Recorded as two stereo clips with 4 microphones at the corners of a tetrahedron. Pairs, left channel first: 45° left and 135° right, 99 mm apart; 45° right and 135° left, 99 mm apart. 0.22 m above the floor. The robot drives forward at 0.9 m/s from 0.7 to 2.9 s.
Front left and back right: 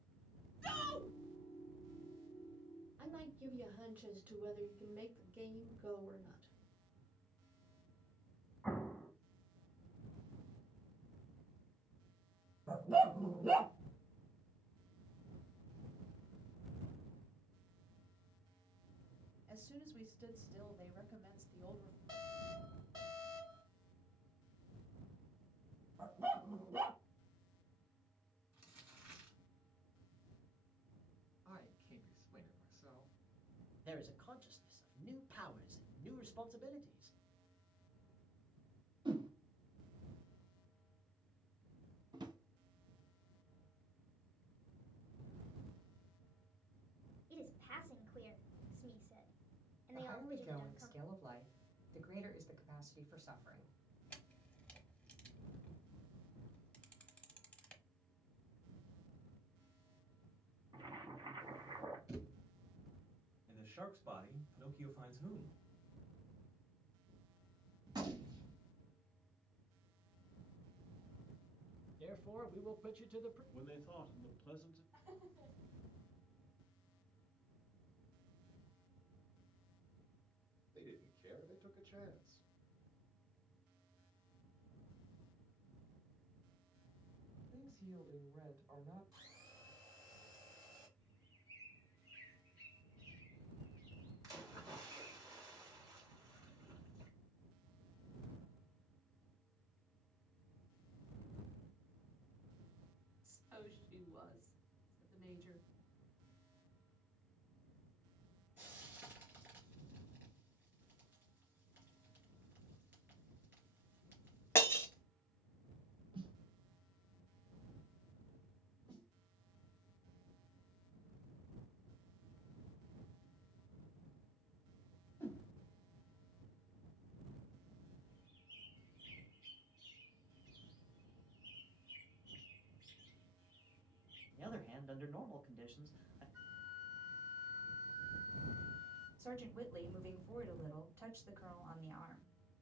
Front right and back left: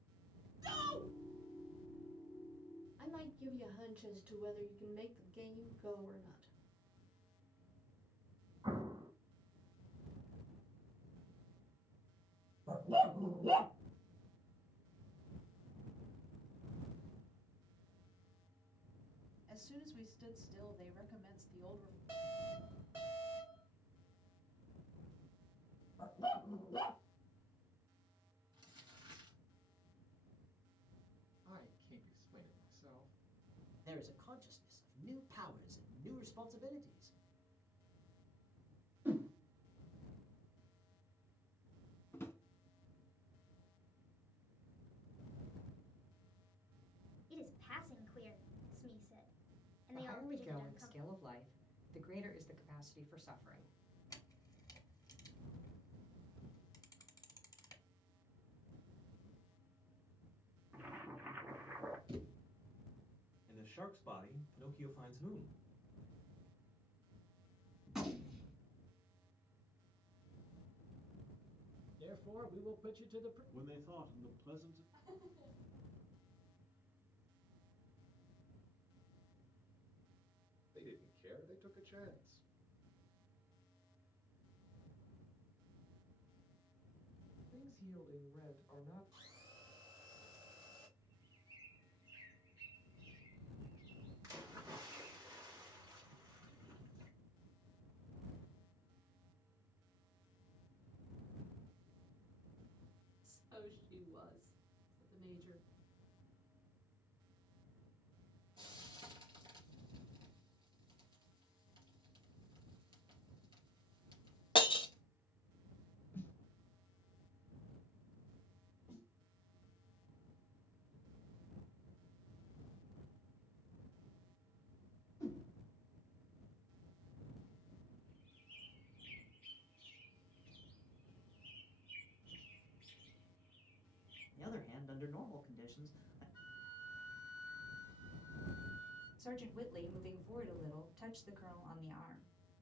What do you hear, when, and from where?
0.6 s a shout: 135° left, 2.0 m; by 1.1 s 145° left, 2 m
3.0 s a woman speaking: 175° right, 1.2 m
8.6 s an explosion: 130° left, 0.8 m
12.7 s a dog barking: 155° left, 1.7 m
19.5 s a woman speaking: 160° right, 1.0 m
22.1 s an alarm: 165° right, 3 m
26.0 s a dog barking: 75° right, 0.9 m
28.5 s crumpling: 160° left, 2.5 m
31.4 s a man speaking: 160° left, 2.5 m
33.9 s a man speaking: 160° left, 1.2 m
39.0 s a whoosh: 160° right, 0.9 m
42.1 s a drawer: 105° right, 0.6 m
47.3 s a woman speaking: 150° right, 1.5 m
49.9 s a man speaking: 145° right, 1.2 m
54.1 s a camera shutter: 25° right, 0.9 m
60.7 s boiling: 155° right, 1.1 m
62.1 s a thud: 175° left, 2.5 m
63.5 s a man speaking: 100° right, 1.3 m
67.9 s a gunshot: 140° right, 1.3 m
72.0 s a man speaking: 155° left, 1.7 m
73.5 s a man speaking: 110° left, 1.2 m
74.9 s laughter: 165° left, 1.9 m
80.7 s a man speaking: 165° right, 2.0 m
87.5 s a woman speaking: 90° right, 2 m
89.1 s a blender: straight behind, 3 m
91.0 s a bird: straight behind, 2.5 m
94.2 s a splash: 175° right, 2.5 m
103.2 s a woman speaking: 165° left, 2.5 m
108.6 s frying: 160° left, 3 m
114.5 s breaking glass: 20° right, 0.7 m
116.1 s a snare drum: 115° right, 0.5 m
118.9 s a snare drum: 165° right, 2.5 m
125.2 s a whoosh: 10° right, 0.7 m
128.1 s a bird: 115° right, 1.5 m
134.4 s a man speaking: 70° right, 1.5 m
136.3 s a flute: 170° left, 2.5 m
139.2 s a woman speaking: 145° right, 1.6 m